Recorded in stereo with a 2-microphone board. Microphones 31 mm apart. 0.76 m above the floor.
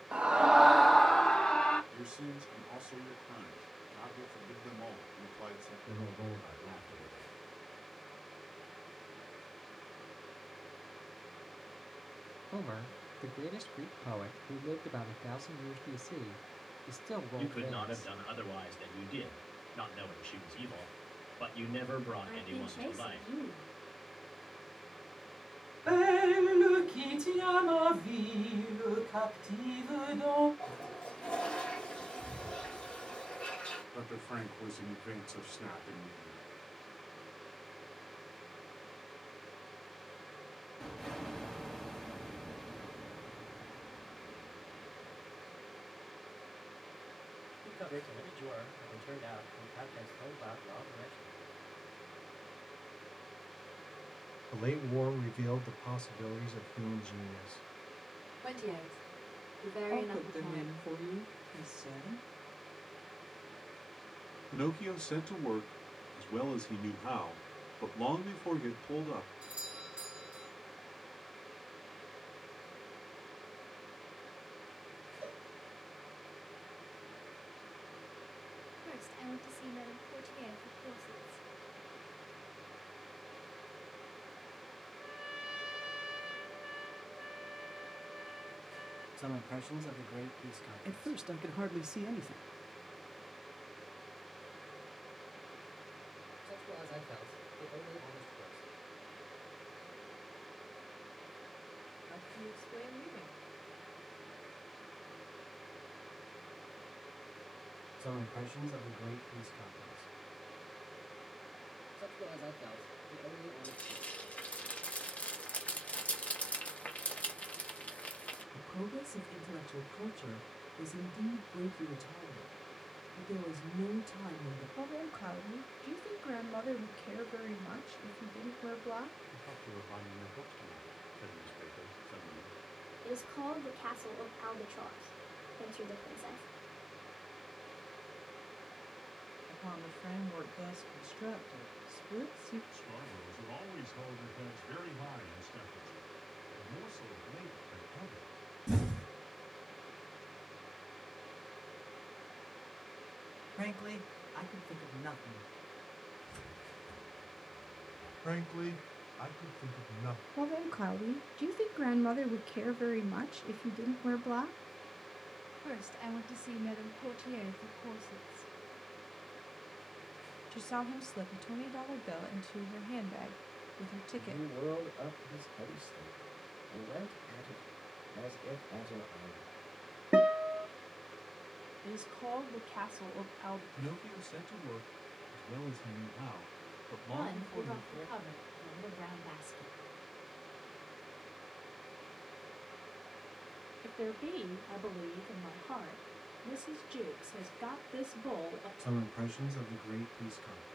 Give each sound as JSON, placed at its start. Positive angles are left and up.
{"t": 0.1, "sound": "a scream", "side_deg": -40, "distance_m": 0.6}
{"t": 1.9, "sound": "a man speaking", "side_deg": -35, "distance_m": 1.8}
{"t": 5.9, "sound": "a man speaking", "side_deg": -55, "distance_m": 1.6}
{"t": 12.5, "sound": "a man speaking", "side_deg": 5, "distance_m": 0.5}
{"t": 17.4, "sound": "a man speaking", "side_deg": 25, "distance_m": 1.4}
{"t": 22.2, "sound": "a woman speaking", "side_deg": 5, "distance_m": 1.6}
{"t": 25.9, "sound": "dripping", "side_deg": -30, "distance_m": 1.2}
{"t": 30.6, "sound": "a toilet flushing", "side_deg": 35, "distance_m": 1.4}
{"t": 33.9, "sound": "a man speaking", "side_deg": 10, "distance_m": 1.9}
{"t": 40.8, "sound": "an explosion", "side_deg": 10, "distance_m": 1.3}
{"t": 47.6, "sound": "a man speaking", "side_deg": -5, "distance_m": 1.9}
{"t": 54.5, "sound": "a man speaking", "side_deg": 30, "distance_m": 0.8}
{"t": 58.4, "sound": "a woman speaking", "side_deg": -45, "distance_m": 2.5}
{"t": 59.9, "sound": "a woman speaking", "side_deg": -25, "distance_m": 1.1}
{"t": 64.5, "sound": "a man speaking", "side_deg": 30, "distance_m": 1.1}
{"t": 69.4, "sound": "a doorbell", "side_deg": -35, "distance_m": 3.0}
{"t": 75.2, "sound": "a cowbell", "side_deg": -70, "distance_m": 0.6}
{"t": 78.8, "sound": "a woman speaking", "side_deg": 0, "distance_m": 0.8}
{"t": 85.0, "sound": "a trumpet", "side_deg": -35, "distance_m": 1.5}
{"t": 89.2, "sound": "a man speaking", "side_deg": -20, "distance_m": 0.8}
{"t": 90.8, "sound": "a man speaking", "side_deg": -20, "distance_m": 0.6}
{"t": 96.5, "sound": "a man speaking", "side_deg": -45, "distance_m": 1.1}
{"t": 102.1, "sound": "a woman speaking", "side_deg": 30, "distance_m": 1.5}
{"t": 108.0, "sound": "a man speaking", "side_deg": -25, "distance_m": 1.7}
{"t": 112.0, "sound": "a man speaking", "side_deg": -45, "distance_m": 0.9}
{"t": 113.6, "sound": "frying", "side_deg": 55, "distance_m": 0.8}
{"t": 118.5, "sound": "a woman speaking", "side_deg": -10, "distance_m": 1.3}
{"t": 124.8, "sound": "a woman speaking", "side_deg": 5, "distance_m": 0.8}
{"t": 129.3, "sound": "a man speaking", "side_deg": 50, "distance_m": 0.8}
{"t": 133.0, "sound": "a woman speaking", "side_deg": -35, "distance_m": 2.0}
{"t": 139.5, "sound": "a woman speaking", "side_deg": -25, "distance_m": 0.9}
{"t": 142.7, "sound": "a man speaking", "side_deg": -5, "distance_m": 3.0}
{"t": 148.7, "sound": "an explosion", "side_deg": -10, "distance_m": 2.0}
{"t": 153.6, "sound": "a man speaking", "side_deg": 10, "distance_m": 1.0}
{"t": 156.2, "sound": "a cupboard door", "side_deg": 15, "distance_m": 2.5}
{"t": 158.2, "sound": "a man speaking", "side_deg": 35, "distance_m": 0.8}
{"t": 160.4, "sound": "a woman speaking", "side_deg": -15, "distance_m": 0.5}
{"t": 165.6, "sound": "a woman speaking", "side_deg": -30, "distance_m": 0.6}
{"t": 170.5, "sound": "a woman speaking", "side_deg": 20, "distance_m": 0.5}
{"t": 174.1, "sound": "a man speaking", "side_deg": -50, "distance_m": 2.0}
{"t": 180.1, "sound": "a guitar", "side_deg": -40, "distance_m": 0.7}
{"t": 181.8, "sound": "a woman speaking", "side_deg": -35, "distance_m": 0.8}
{"t": 183.8, "sound": "a man speaking", "side_deg": 15, "distance_m": 1.0}
{"t": 187.1, "sound": "a woman speaking", "side_deg": -5, "distance_m": 1.7}
{"t": 193.8, "sound": "a woman speaking", "side_deg": -30, "distance_m": 1.2}
{"t": 198.8, "sound": "a man speaking", "side_deg": -15, "distance_m": 2.0}